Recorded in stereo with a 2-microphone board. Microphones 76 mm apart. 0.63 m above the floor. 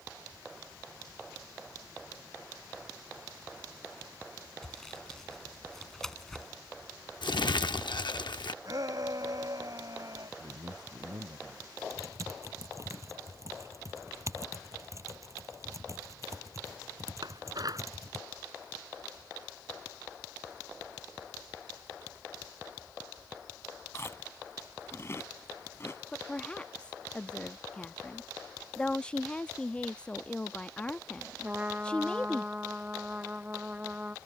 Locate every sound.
4.6 s sawing: 5° left (ahead or behind)
7.2 s crumpling: 80° left
8.7 s a shout: 55° right (ahead or behind)
10.4 s a man speaking: 60° right (ahead or behind)
11.9 s typing on a keyboard: 40° right (ahead or behind)
17.2 s dishes clattering: 60° right (ahead or behind)
23.9 s chewing: 35° left (ahead or behind)
26.1 s a woman speaking: 15° left (ahead or behind)
31.4 s a trumpet: 20° right (ahead or behind)